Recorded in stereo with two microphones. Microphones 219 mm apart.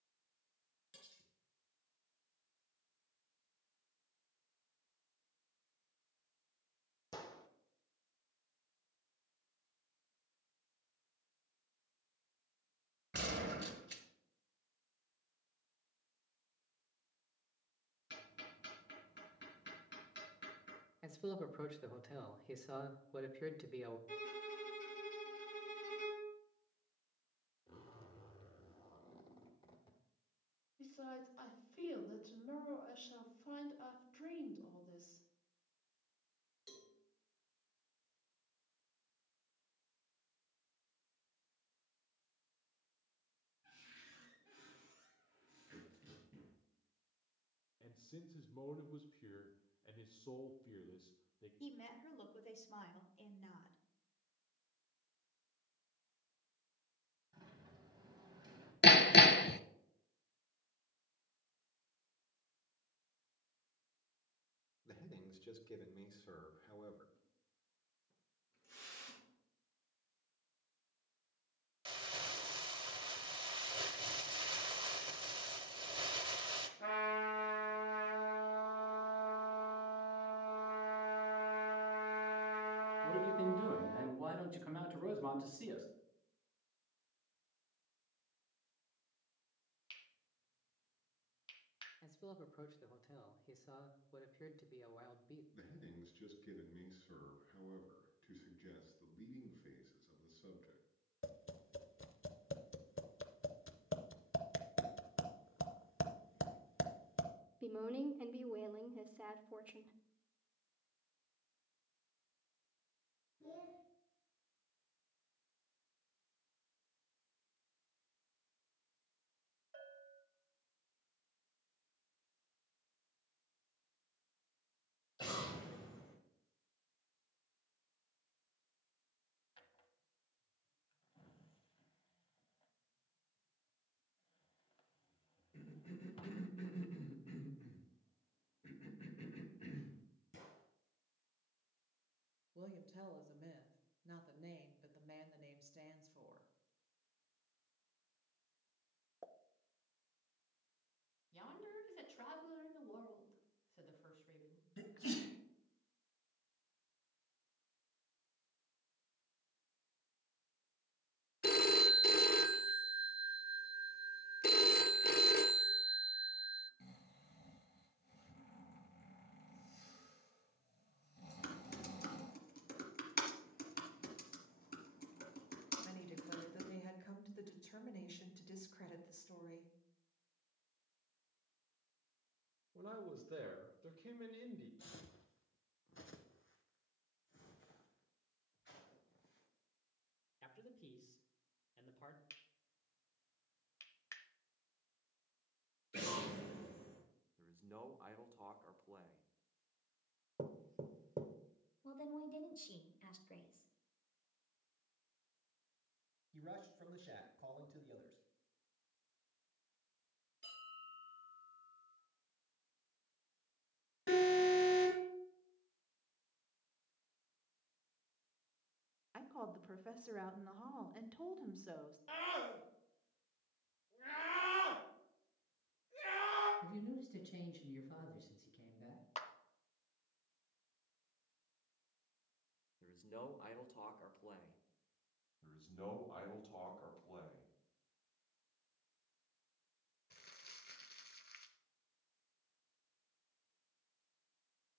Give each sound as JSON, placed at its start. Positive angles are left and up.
{"t": 0.9, "sound": "cutlery clinking", "side_deg": 60, "distance_m": 3.5}
{"t": 7.1, "sound": "a gunshot", "side_deg": 20, "distance_m": 0.9}
{"t": 13.1, "sound": "a gunshot", "side_deg": -50, "distance_m": 1.6}
{"t": 18.1, "sound": "ticking", "side_deg": 55, "distance_m": 4.0}
{"t": 21.0, "sound": "a man speaking", "side_deg": 0, "distance_m": 0.8}
{"t": 24.1, "sound": "a violin", "side_deg": 35, "distance_m": 2.0}
{"t": 27.7, "sound": "a zipper", "side_deg": 25, "distance_m": 1.7}
{"t": 30.8, "sound": "a woman speaking", "side_deg": 35, "distance_m": 2.5}
{"t": 36.7, "sound": "a cowbell", "side_deg": 0, "distance_m": 2.5}
{"t": 43.6, "sound": "a cupboard door", "side_deg": -5, "distance_m": 6.0}
{"t": 47.8, "sound": "a man speaking", "side_deg": 20, "distance_m": 0.9}
{"t": 51.6, "sound": "a woman speaking", "side_deg": 30, "distance_m": 1.4}
{"t": 57.3, "sound": "a sliding door", "side_deg": -20, "distance_m": 2.5}
{"t": 58.8, "sound": "hammering", "side_deg": 50, "distance_m": 0.5}
{"t": 64.8, "sound": "a man speaking", "side_deg": 20, "distance_m": 1.3}
{"t": 67.2, "sound": "a splash", "side_deg": 10, "distance_m": 5.5}
{"t": 71.8, "sound": "crumpling", "side_deg": -25, "distance_m": 1.2}
{"t": 76.8, "sound": "a trumpet", "side_deg": 55, "distance_m": 3.5}
{"t": 83.0, "sound": "a man speaking", "side_deg": -5, "distance_m": 3.0}
{"t": 89.9, "sound": "cutlery clinking", "side_deg": 20, "distance_m": 1.9}
{"t": 92.0, "sound": "a man speaking", "side_deg": 15, "distance_m": 0.9}
{"t": 95.5, "sound": "a man speaking", "side_deg": 60, "distance_m": 3.0}
{"t": 101.2, "sound": "tapping", "side_deg": 70, "distance_m": 0.6}
{"t": 107.6, "sound": "a woman speaking", "side_deg": -5, "distance_m": 0.8}
{"t": 113.4, "sound": "a child speaking", "side_deg": 10, "distance_m": 4.0}
{"t": 119.7, "sound": "a bell", "side_deg": -70, "distance_m": 1.8}
{"t": 125.2, "sound": "an explosion", "side_deg": 20, "distance_m": 2.5}
{"t": 129.6, "sound": "a drawer", "side_deg": 25, "distance_m": 0.8}
{"t": 135.5, "sound": "a cough", "side_deg": 30, "distance_m": 2.0}
{"t": 140.3, "sound": "a gunshot", "side_deg": 65, "distance_m": 3.0}
{"t": 142.6, "sound": "a woman speaking", "side_deg": -45, "distance_m": 1.6}
{"t": 149.2, "sound": "a pop", "side_deg": -10, "distance_m": 0.6}
{"t": 151.3, "sound": "a woman speaking", "side_deg": 30, "distance_m": 3.0}
{"t": 154.8, "sound": "a sneeze", "side_deg": 70, "distance_m": 2.5}
{"t": 161.4, "sound": "a phone ringing", "side_deg": 45, "distance_m": 0.5}
{"t": 166.8, "sound": "snoring", "side_deg": 50, "distance_m": 1.1}
{"t": 171.4, "sound": "typing on a keyboard", "side_deg": 45, "distance_m": 1.5}
{"t": 175.8, "sound": "a woman speaking", "side_deg": 50, "distance_m": 2.0}
{"t": 182.8, "sound": "a man speaking", "side_deg": -45, "distance_m": 1.1}
{"t": 184.8, "sound": "footsteps", "side_deg": 60, "distance_m": 0.7}
{"t": 190.4, "sound": "a man speaking", "side_deg": 35, "distance_m": 1.3}
{"t": 192.3, "sound": "cutlery clinking", "side_deg": 15, "distance_m": 0.9}
{"t": 195.9, "sound": "an explosion", "side_deg": 50, "distance_m": 6.5}
{"t": 197.4, "sound": "a man speaking", "side_deg": -10, "distance_m": 0.8}
{"t": 200.4, "sound": "knocking", "side_deg": -35, "distance_m": 0.8}
{"t": 201.8, "sound": "a woman speaking", "side_deg": 40, "distance_m": 1.5}
{"t": 206.3, "sound": "a man speaking", "side_deg": -55, "distance_m": 2.5}
{"t": 210.4, "sound": "a bell", "side_deg": 50, "distance_m": 6.5}
{"t": 214.1, "sound": "an alarm", "side_deg": 65, "distance_m": 3.0}
{"t": 219.1, "sound": "a woman speaking", "side_deg": -5, "distance_m": 0.9}
{"t": 222.1, "sound": "a scream", "side_deg": 30, "distance_m": 1.8}
{"t": 226.6, "sound": "a man speaking", "side_deg": 55, "distance_m": 3.0}
{"t": 229.2, "sound": "a clap", "side_deg": 30, "distance_m": 0.9}
{"t": 232.8, "sound": "a man speaking", "side_deg": 40, "distance_m": 1.0}
{"t": 235.4, "sound": "a man speaking", "side_deg": 25, "distance_m": 2.5}
{"t": 240.1, "sound": "crumpling", "side_deg": 45, "distance_m": 0.9}